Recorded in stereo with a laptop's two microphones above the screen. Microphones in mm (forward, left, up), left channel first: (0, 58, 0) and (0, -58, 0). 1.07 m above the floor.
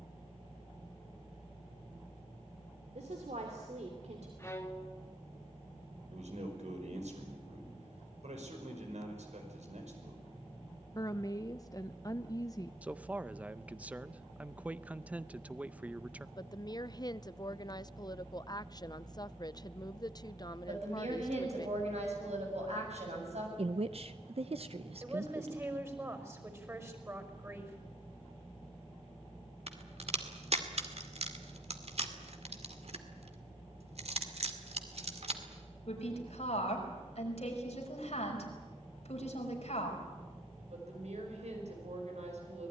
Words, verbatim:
This is why sleep continues. It was no good answering the group, but I certainly did not expect his next move. Her amazed and uneasy. So far as I am concerned, I'm quite contented to wait for your return. But the mere hint of organized political action on suffrage had moved the two dominant but the parties mere hint of organized political action on suffrage, in which the history is It was Miss Taylor's loss which first brought grief. Repeat the car and take your little hand. Put it on the car. But the mere hint of organized political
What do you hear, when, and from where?
3.0 s a woman speaking: 75° right (ahead or behind), 2.5 m
4.4 s a violin: 20° left (ahead or behind), 1.2 m
6.1 s a man speaking: 75° right (ahead or behind), 5 m
10.9 s a woman speaking: 30° left (ahead or behind), 0.7 m
12.8 s a man speaking: 15° right (ahead or behind), 0.5 m
16.4 s a woman speaking: 35° left (ahead or behind), 0.5 m
20.7 s a woman speaking: 70° right (ahead or behind), 7 m
23.6 s a woman speaking: 60° right (ahead or behind), 0.7 m
25.0 s a woman speaking: 20° right (ahead or behind), 5.5 m
29.7 s a crack: 65° right (ahead or behind), 2 m
35.9 s a woman speaking: 60° left (ahead or behind), 5.5 m
40.7 s a woman speaking: 75° right (ahead or behind), 5.5 m